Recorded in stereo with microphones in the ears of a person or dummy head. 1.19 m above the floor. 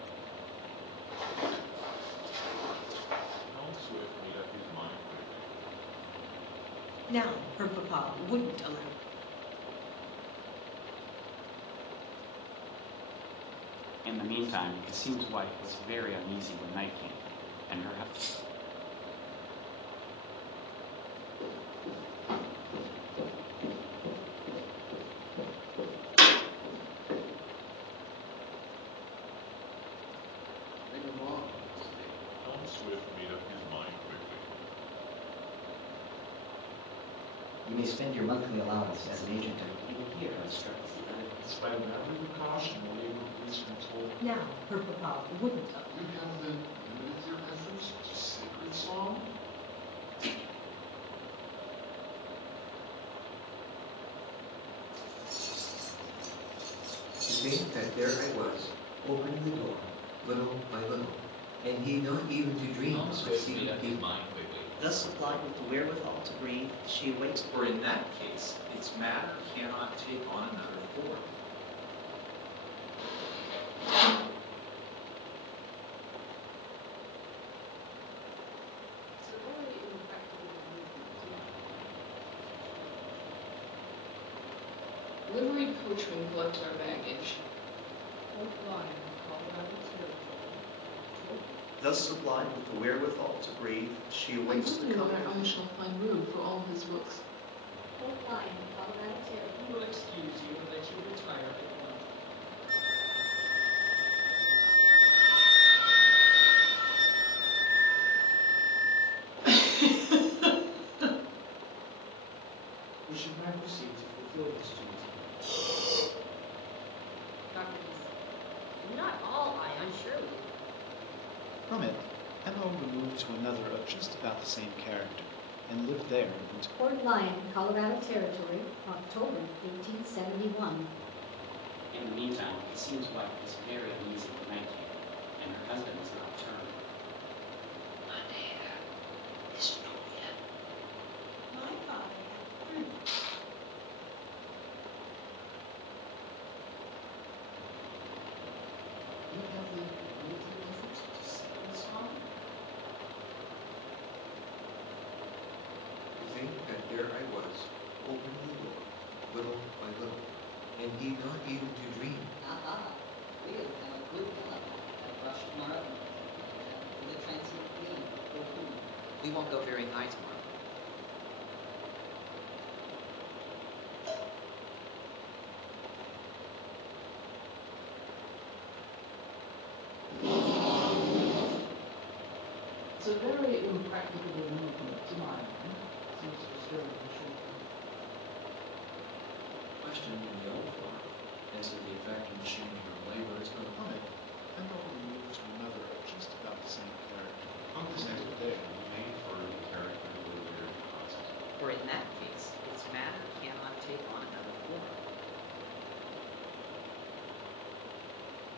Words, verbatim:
Alan Swift made up his mind quickly. Now, her papa wouldn't allow it. In the meantime, Cassim's wife was very uneasy when night came, and her husband. Alan Swift made up his mind quickly. You may spend your monthly allowance as an agent of even here on Strip. By matter of caution, the neighborhood police control. Now, her papa wouldn't allow it. You haven't limited your efforts to sacred song? To think that there I was, opening the door, little by little, and he not even to dream of my secret his mind quickly. Thus supplied with the wherewithal to breathe, she awaits. For in that case, its matter cannot take on another form. Livery coachman collects our baggage. Old lion, Colorado territory. Thus supplied with the wherewithal to breathe, she awaits the coming. I shall find room for all his books. Old lion, Colorado territory. We will excuse you and let you retire at once. We should now proceed to fulfill this duty. Not all ion, surely. From it, Emma removed to another of just about the same character, and lived there until Port Lyon, Colorado Territory, October eighteen seventy-one. In the meantime, Cassim's wife was very uneasy when night came, and her husband was not returned. Manera, es novia. My father had proof. You have the military efforts to settle this song? To think that there I was, opening the door, little by little, and he not even to dream. Aha, we have a good gun at Rush tomorrow, and with a transient queen, we won't go very high tomorrow. It's a very impracticable movement to my mind. Seems to disturb the children. Question in the old form, as to the effect of changing of labor is not upon it, and Emma removed to another of just about the same character. On this expedition, we may infer the character of the very constant. For in that case, its matter cannot take on another form.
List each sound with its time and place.
1.1 s footsteps: 10° left (ahead or behind), 1.8 m; by 3.4 s 50° right (ahead or behind), 2 m
3.5 s a man speaking: 80° right, 0.9 m
7.1 s a woman speaking: 50° left (ahead or behind), 0.8 m
14.1 s a man speaking: 5° left (ahead or behind), 0.6 m
18.1 s a rattle: 50° right (ahead or behind), 1.6 m
21.4 s running footsteps: 45° right (ahead or behind), 1.8 m; by 27.2 s 70° right (ahead or behind), 4 m
26.2 s a clap: 70° right (ahead or behind), 0.9 m
30.8 s a man speaking: 35° left (ahead or behind), 1.1 m
32.4 s a man speaking: 65° left (ahead or behind), 0.9 m
37.6 s a man speaking: 55° right (ahead or behind), 1.0 m
39.8 s a man speaking: 35° right (ahead or behind), 1.0 m
41.4 s a man speaking: 85° right, 2.0 m
44.2 s a woman speaking: 5° right (ahead or behind), 0.6 m
45.9 s a man speaking: centre (ahead or behind), 1.3 m
50.2 s hammering: 80° right, 1.6 m
55.0 s keys jangling: 75° right (ahead or behind), 1.6 m
57.3 s a man speaking: 55° right (ahead or behind), 1.0 m
62.9 s a man speaking: 20° right (ahead or behind), 2.0 m
64.8 s a man speaking: 40° right (ahead or behind), 1.0 m
67.5 s a man speaking: 80° right, 1.8 m
73.0 s sawing: 50° left (ahead or behind), 0.9 m
79.2 s a woman speaking: 80° right, 1.7 m
85.3 s a woman speaking: 45° left (ahead or behind), 2 m
88.3 s a woman speaking: 60° right (ahead or behind), 1.6 m
91.8 s a man speaking: 55° left (ahead or behind), 0.9 m
94.5 s a woman speaking: 85° right, 0.8 m
98.0 s a woman speaking: 30° right (ahead or behind), 0.7 m
99.6 s a woman speaking: 15° right (ahead or behind), 1.7 m
102.7 s a flute: 80° right, 1.5 m
109.4 s a giggle: 65° right (ahead or behind), 1.0 m
113.1 s a man speaking: 70° right (ahead or behind), 1.9 m
115.4 s breathing: 60° right (ahead or behind), 1.9 m
117.5 s a man speaking: 50° left (ahead or behind), 0.7 m
121.7 s a man speaking: 55° left (ahead or behind), 0.5 m
126.8 s a woman speaking: 80° left, 0.8 m
131.9 s a man speaking: 55° right (ahead or behind), 2.5 m
138.1 s whispering: 70° right (ahead or behind), 1.7 m
141.5 s a woman speaking: 50° right (ahead or behind), 1.0 m
143.1 s crushing: 45° left (ahead or behind), 0.9 m
149.3 s a man speaking: 70° right (ahead or behind), 2.5 m
156.2 s a man speaking: 55° left (ahead or behind), 1.1 m
162.4 s a man speaking: 50° right (ahead or behind), 2.5 m
169.2 s a man speaking: 75° left (ahead or behind), 0.7 m
174.1 s a cowbell: 15° right (ahead or behind), 0.7 m
180.1 s tape being pulled: 60° right (ahead or behind), 2.5 m
183.0 s a woman speaking: 75° right (ahead or behind), 0.8 m
189.8 s a man speaking: 30° right (ahead or behind), 1.2 m
193.8 s a man speaking: 35° left (ahead or behind), 0.8 m
197.7 s a man speaking: 20° right (ahead or behind), 1.6 m
201.6 s a man speaking: 45° left (ahead or behind), 0.5 m